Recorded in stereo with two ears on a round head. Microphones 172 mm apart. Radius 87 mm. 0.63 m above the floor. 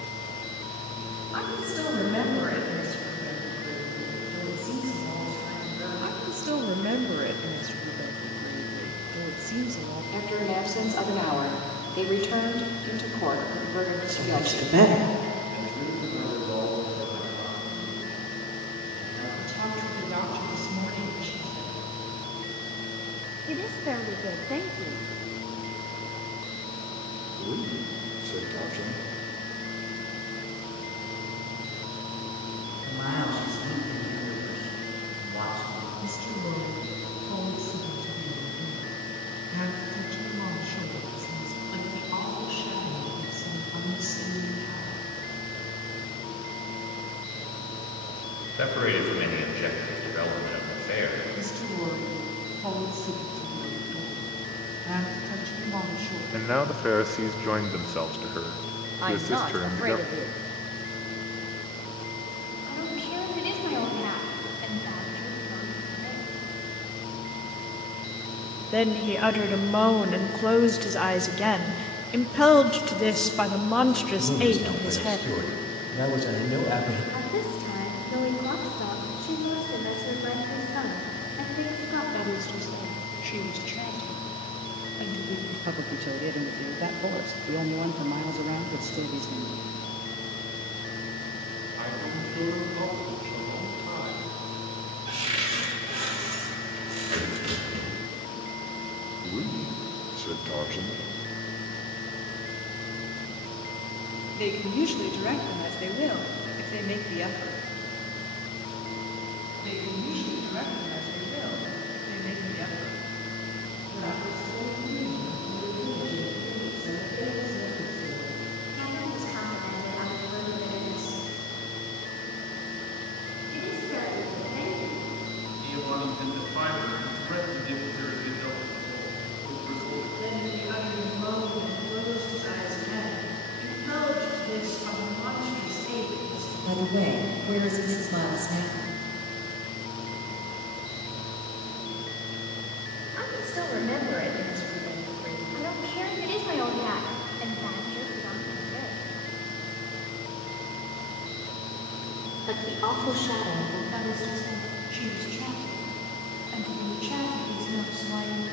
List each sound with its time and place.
1.3 s a woman speaking: 15° left (ahead or behind), 3 m; by 5.9 s 15° right (ahead or behind), 7.5 m
6.0 s a woman speaking: 40° right (ahead or behind), 0.7 m
10.1 s a woman speaking: 30° left (ahead or behind), 1.8 m
14.1 s a woman speaking: 55° right (ahead or behind), 1.1 m
15.5 s a man speaking: 40° right (ahead or behind), 5 m
19.4 s a woman speaking: 35° right (ahead or behind), 3.5 m
23.5 s a woman speaking: 5° right (ahead or behind), 0.6 m
27.4 s a man speaking: 15° right (ahead or behind), 1.3 m
32.9 s a man speaking: 70° left (ahead or behind), 3 m
36.0 s a woman speaking: 70° left (ahead or behind), 3 m
41.7 s a woman speaking: 70° left (ahead or behind), 4 m
48.6 s a man speaking: 70° left (ahead or behind), 3.5 m
51.4 s a woman speaking: 5° right (ahead or behind), 1.7 m
56.3 s a man speaking: centre (ahead or behind), 0.6 m
59.0 s a woman speaking: 15° right (ahead or behind), 0.5 m
62.7 s a woman speaking: 35° left (ahead or behind), 2 m
68.7 s a woman speaking: 5° left (ahead or behind), 0.5 m
74.2 s a man speaking: 25° left (ahead or behind), 1.8 m
77.1 s a woman speaking: 60° left (ahead or behind), 1.5 m
82.1 s a woman speaking: 40° left (ahead or behind), 1.3 m
85.5 s a man speaking: 35° right (ahead or behind), 0.7 m
91.8 s a man speaking: 45° right (ahead or behind), 2.5 m
95.1 s a cupboard door: 35° right (ahead or behind), 1.4 m
99.2 s a man speaking: 5° left (ahead or behind), 1.1 m
104.3 s a woman speaking: 40° left (ahead or behind), 1.2 m
109.6 s a woman speaking: 5° right (ahead or behind), 4 m
113.9 s a woman speaking: 35° left (ahead or behind), 7.5 m
118.7 s a woman speaking: 70° left (ahead or behind), 2.5 m
123.5 s a woman speaking: 45° left (ahead or behind), 6.5 m
125.6 s a man speaking: 55° right (ahead or behind), 2 m
130.2 s a woman speaking: 5° right (ahead or behind), 6.5 m
136.7 s a woman speaking: 45° right (ahead or behind), 2.5 m
143.2 s a woman speaking: 5° right (ahead or behind), 3 m
145.5 s a woman speaking: 10° left (ahead or behind), 2 m
152.5 s a woman speaking: 20° left (ahead or behind), 1.6 m
153.9 s a woman speaking: 5° right (ahead or behind), 4.5 m